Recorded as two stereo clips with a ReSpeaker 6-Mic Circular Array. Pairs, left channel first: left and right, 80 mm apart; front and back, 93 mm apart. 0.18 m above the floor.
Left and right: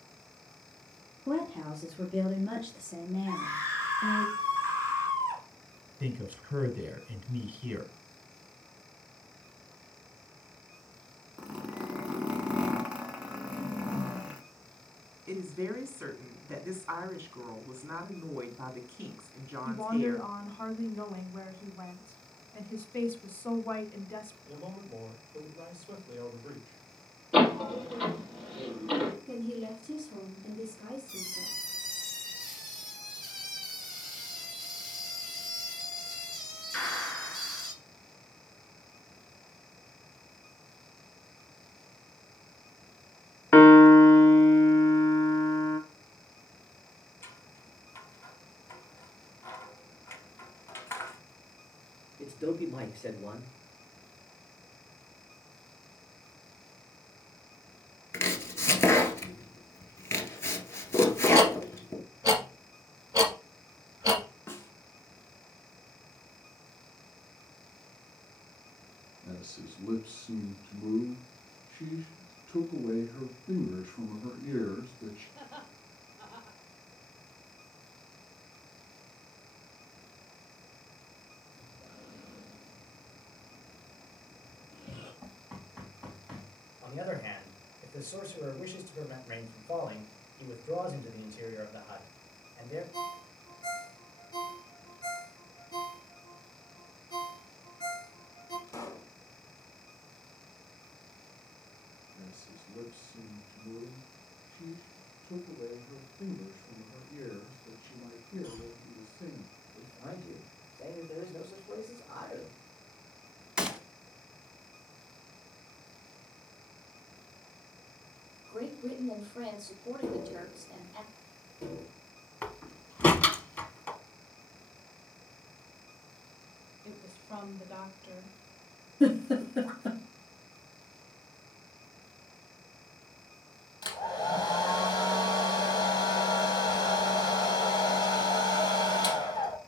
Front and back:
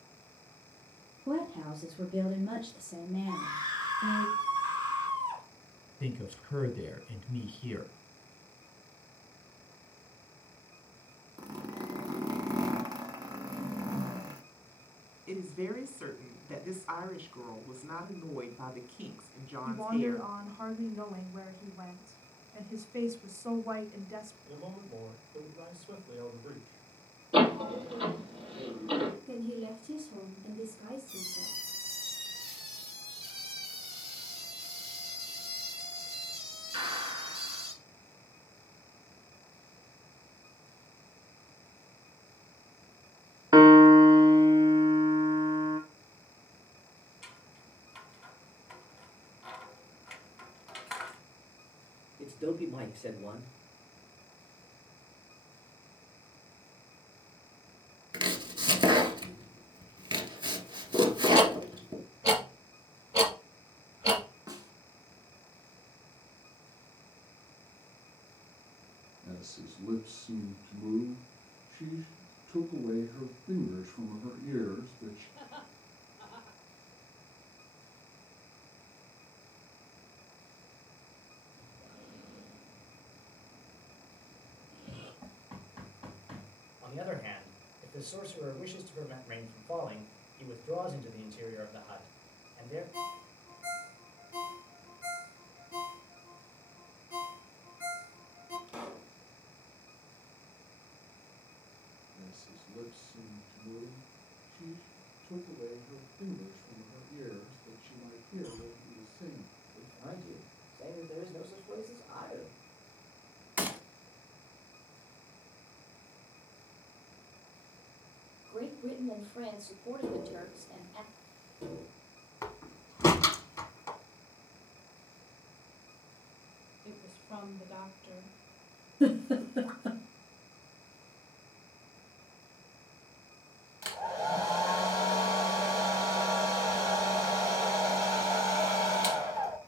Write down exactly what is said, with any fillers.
Flat houses were built in much the same manner. They think of her there and me here. It is very certain that this Irish girl was not annoyed by the kinks in John's hair. He wandered hair. on, hardly knowing where he went, and his face was so white and desperate. In a moment more, he would rise swiftly out of reach. Then he left his home and disguised himself. It's Dopey Mike, said one. As his lips seemed to move, she took away her fingers from her ears that she... On the other hand, if the sorcerer wishes to prevent rain from falling, he withdraws into the interior of the hut, and there... As his lips seemed to move, she took away her fingers from her ears that she might hear what he was saying. We find you, saying that there is no such place as Ireland. Great Britain and France supported the Turks and it was from the doctor.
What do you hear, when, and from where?
1.3 s a woman speaking: 165° right, 1.3 m; by 4.2 s 170° left, 3 m
3.2 s a scream: 140° right, 3.5 m
6.0 s a man speaking: 50° right, 1.0 m
11.4 s a zipper: 160° right, 1.1 m
15.3 s a woman speaking: 120° right, 1.7 m
19.6 s a woman speaking: 145° left, 1.3 m
24.4 s a man speaking: 160° right, 4 m
27.3 s a door slam: 175° left, 4.5 m
29.2 s a woman speaking: 170° left, 3.5 m
31.1 s a squeak: straight behind, 3 m
36.7 s a gunshot: 165° left, 1.6 m
43.5 s a piano: 145° left, 0.9 m
47.2 s scissors: 90° left, 1.1 m
52.2 s a man speaking: 170° left, 3.5 m
58.1 s chopping: 145° left, 1.1 m
61.4 s ticking: 135° right, 2 m
64.5 s a snare drum: 145° left, 1.0 m
69.2 s a man speaking: 155° left, 1.4 m
75.3 s laughter: 160° right, 4 m
81.6 s breathing: straight behind, 3.5 m
85.2 s knocking: 175° left, 4.5 m
86.8 s a man speaking: 145° left, 3 m
92.9 s a ringtone: 115° left, 2.5 m
98.7 s a pop: 105° left, 1.0 m
102.1 s a man speaking: 150° left, 2.5 m
108.4 s a cough: 135° left, 1.3 m
109.8 s a man speaking: 155° left, 3 m
113.6 s a gunshot: 145° right, 1.0 m
118.5 s a woman speaking: 170° left, 4 m
120.0 s tapping: 165° left, 2.5 m
122.4 s a door slam: 30° left, 0.8 m
126.8 s a woman speaking: 160° right, 4 m
129.0 s a giggle: 175° right, 3 m
133.8 s a hair dryer: 120° left, 1.9 m